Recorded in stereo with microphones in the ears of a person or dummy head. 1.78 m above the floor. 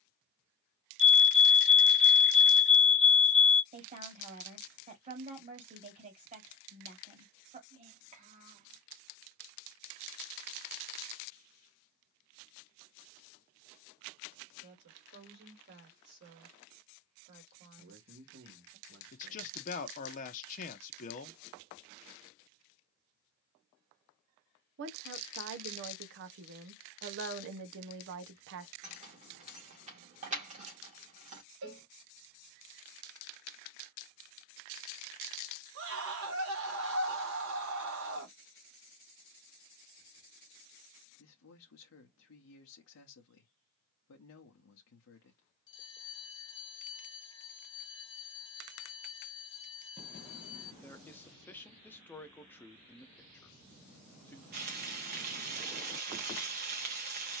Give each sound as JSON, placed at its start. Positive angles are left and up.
{"t": 1.0, "sound": "a fire alarm", "side_deg": 0, "distance_m": 1.6}
{"t": 3.7, "sound": "a woman speaking", "side_deg": -40, "distance_m": 3.0}
{"t": 7.7, "sound": "a child speaking", "side_deg": -45, "distance_m": 2.5}
{"t": 14.6, "sound": "a woman speaking", "side_deg": -60, "distance_m": 3.0}
{"t": 17.8, "sound": "a man speaking", "side_deg": -65, "distance_m": 2.0}
{"t": 19.1, "sound": "a man speaking", "side_deg": 40, "distance_m": 0.7}
{"t": 24.8, "sound": "a woman speaking", "side_deg": -60, "distance_m": 1.0}
{"t": 28.8, "sound": "keys jangling", "side_deg": -40, "distance_m": 2.0}
{"t": 31.6, "sound": "a cowbell", "side_deg": -75, "distance_m": 1.7}
{"t": 35.8, "sound": "a scream", "side_deg": -70, "distance_m": 2.0}
{"t": 41.2, "sound": "a man speaking", "side_deg": 75, "distance_m": 0.8}
{"t": 45.7, "sound": "a bell", "side_deg": 25, "distance_m": 0.7}
{"t": 50.8, "sound": "a man speaking", "side_deg": 10, "distance_m": 0.7}
{"t": 54.5, "sound": "frying", "side_deg": -50, "distance_m": 1.1}